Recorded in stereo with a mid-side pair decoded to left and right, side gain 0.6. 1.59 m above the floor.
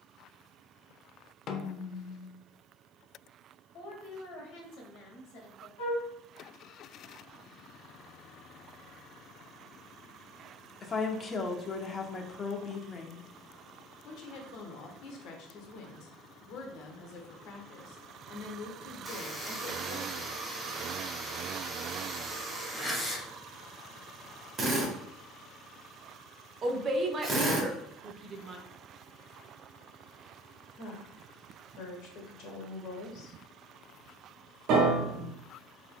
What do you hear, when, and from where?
1.5 s a snare drum: 50° left, 0.6 m
3.7 s a woman speaking: 65° left, 1.8 m
5.8 s a flute: 70° left, 2 m
10.8 s a woman speaking: 30° left, 0.8 m
14.1 s a woman speaking: 65° left, 1.2 m
19.1 s a buzzer: straight ahead, 1.4 m
24.6 s a drill: 35° right, 1.4 m
26.6 s a woman speaking: 40° right, 0.9 m
30.8 s a woman speaking: 65° left, 1.2 m
34.7 s a piano: 65° right, 1.4 m